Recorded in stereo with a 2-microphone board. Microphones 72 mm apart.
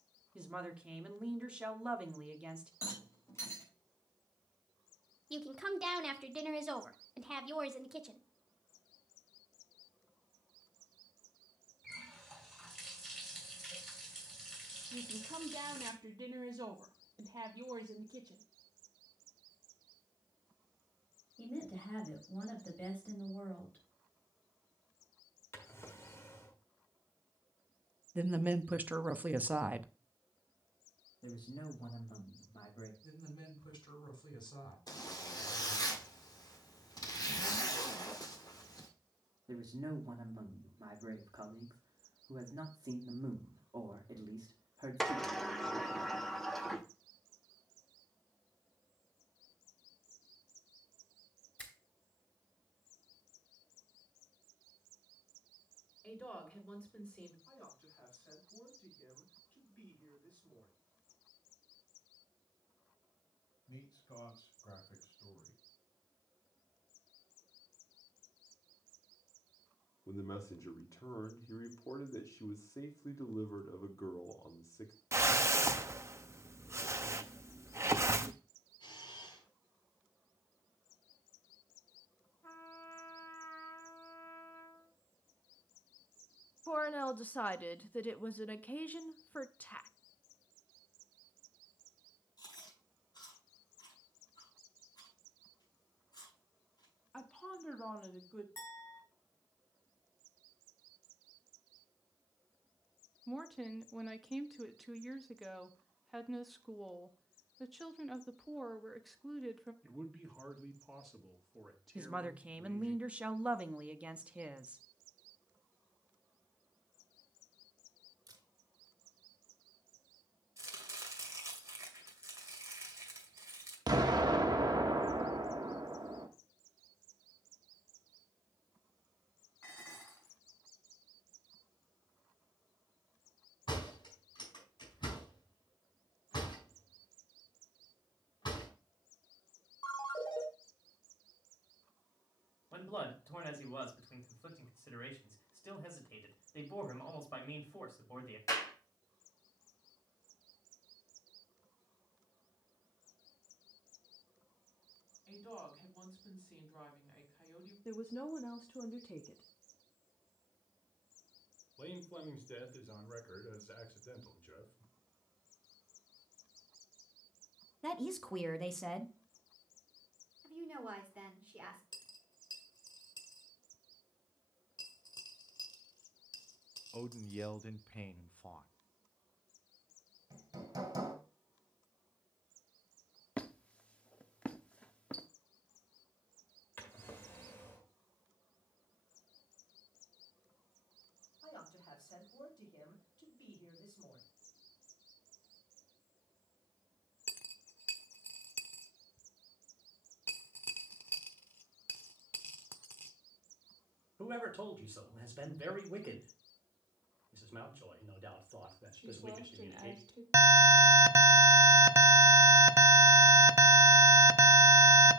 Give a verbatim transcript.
His mother came and leaned her shell lovingly against him. You can come down after dinner is over and have yours in the kitchen. You can come down after dinner is over and have yours in the kitchen. He meant to have it one of the best in the world. Then the men pushed her roughly aside. There was no one among them, Margaret. Then the men pushed her roughly aside. There was no one among you, my brave colleagues, who has not seen the moon, or at least heard speak. A dog had once been seen. I ought to have sent word to him to be here this morning. Meet Scott's graphic story. When the messenger returned, he reported that she was safely delivered of a girl on the sixth. Coronel decided that it was an occasion for tact. I pondered on it a good... Morton, when I came to it two years ago, had no school. The children of the poor were excluded from... It would be hardly possible for a His mother came and leaned her shell lovingly against his. When Blood, torn as he was between conflicting considerations, still hesitated, they bore him almost by main force aboard the... A dog had once been seen driving a coyote. There was no one else to undertake it. Lane Fleming's death is on record as accidental, Jeff. That is queer, they said. Have you no eyes, then? She asked. Odin yelled in pain and fought. I ought to have sent word to him to be here this morning. Whoever told you so has been very wicked. Missus Mountjoy no doubt thought that this wicked communication.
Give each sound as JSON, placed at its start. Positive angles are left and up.
{"t": 0.3, "sound": "a woman speaking", "side_deg": -15, "distance_m": 1.5}
{"t": 2.8, "sound": "a rattle", "side_deg": 40, "distance_m": 4.5}
{"t": 5.3, "sound": "a woman speaking", "side_deg": -5, "distance_m": 1.1}
{"t": 11.8, "sound": "a running tap", "side_deg": 0, "distance_m": 2.0}
{"t": 14.9, "sound": "a woman speaking", "side_deg": -55, "distance_m": 1.2}
{"t": 21.4, "sound": "a woman speaking", "side_deg": 25, "distance_m": 4.5}
{"t": 25.5, "sound": "a drawer", "side_deg": 35, "distance_m": 1.4}
{"t": 28.1, "sound": "a woman speaking", "side_deg": -20, "distance_m": 0.5}
{"t": 31.2, "sound": "a man speaking", "side_deg": 80, "distance_m": 3.5}
{"t": 33.0, "sound": "a woman speaking", "side_deg": 80, "distance_m": 6.0}
{"t": 34.9, "sound": "a zipper", "side_deg": 60, "distance_m": 2.0}
{"t": 39.5, "sound": "a man speaking", "side_deg": -55, "distance_m": 1.6}
{"t": 45.0, "sound": "a sliding door", "side_deg": 5, "distance_m": 0.9}
{"t": 51.6, "sound": "a finger snap", "side_deg": 15, "distance_m": 2.5}
{"t": 56.0, "sound": "a woman speaking", "side_deg": 15, "distance_m": 3.0}
{"t": 57.5, "sound": "a man speaking", "side_deg": 25, "distance_m": 6.0}
{"t": 63.7, "sound": "a man speaking", "side_deg": 60, "distance_m": 3.0}
{"t": 70.1, "sound": "a man speaking", "side_deg": 45, "distance_m": 1.7}
{"t": 75.1, "sound": "a whoosh", "side_deg": -35, "distance_m": 0.7}
{"t": 78.8, "sound": "a camera shutter", "side_deg": 80, "distance_m": 6.0}
{"t": 82.4, "sound": "a trumpet", "side_deg": 35, "distance_m": 1.2}
{"t": 86.7, "sound": "a woman speaking", "side_deg": 20, "distance_m": 0.6}
{"t": 92.4, "sound": "chewing", "side_deg": 65, "distance_m": 5.0}
{"t": 97.1, "sound": "a woman speaking", "side_deg": 10, "distance_m": 1.3}
{"t": 98.6, "sound": "a clink", "side_deg": 35, "distance_m": 3.0}
{"t": 103.3, "sound": "a woman speaking", "side_deg": 0, "distance_m": 1.0}
{"t": 109.8, "sound": "a man speaking", "side_deg": 0, "distance_m": 1.5}
{"t": 112.0, "sound": "a woman speaking", "side_deg": -15, "distance_m": 0.7}
{"t": 118.3, "sound": "a camera shutter", "side_deg": -50, "distance_m": 3.0}
{"t": 120.6, "sound": "chopping", "side_deg": -40, "distance_m": 2.0}
{"t": 123.9, "sound": "an explosion", "side_deg": -60, "distance_m": 1.3}
{"t": 129.6, "sound": "dishes clattering", "side_deg": 30, "distance_m": 4.5}
{"t": 133.7, "sound": "a door slam", "side_deg": 85, "distance_m": 4.5}
{"t": 139.8, "sound": "a ringtone", "side_deg": 85, "distance_m": 1.3}
{"t": 142.7, "sound": "a man speaking", "side_deg": 30, "distance_m": 4.0}
{"t": 148.5, "sound": "a clap", "side_deg": 45, "distance_m": 5.0}
{"t": 155.3, "sound": "a woman speaking", "side_deg": 15, "distance_m": 4.5}
{"t": 157.8, "sound": "a woman speaking", "side_deg": 25, "distance_m": 0.9}
{"t": 161.8, "sound": "a man speaking", "side_deg": 25, "distance_m": 2.0}
{"t": 167.8, "sound": "a woman speaking", "side_deg": 5, "distance_m": 1.1}
{"t": 170.4, "sound": "a woman speaking", "side_deg": -20, "distance_m": 2.5}
{"t": 171.9, "sound": "a dropped coin", "side_deg": 75, "distance_m": 1.3}
{"t": 176.9, "sound": "a man speaking", "side_deg": 20, "distance_m": 0.5}
{"t": 180.3, "sound": "hammering", "side_deg": -55, "distance_m": 2.5}
{"t": 183.4, "sound": "a squeak", "side_deg": 15, "distance_m": 0.6}
{"t": 186.8, "sound": "a drawer", "side_deg": 30, "distance_m": 1.7}
{"t": 191.4, "sound": "a man speaking", "side_deg": 75, "distance_m": 5.0}
{"t": 197.3, "sound": "a dropped coin", "side_deg": 25, "distance_m": 0.7}
{"t": 204.2, "sound": "a man speaking", "side_deg": -25, "distance_m": 3.0}
{"t": 208.9, "sound": "a woman speaking", "side_deg": -75, "distance_m": 1.9}
{"t": 210.3, "sound": "an alarm", "side_deg": -35, "distance_m": 0.6}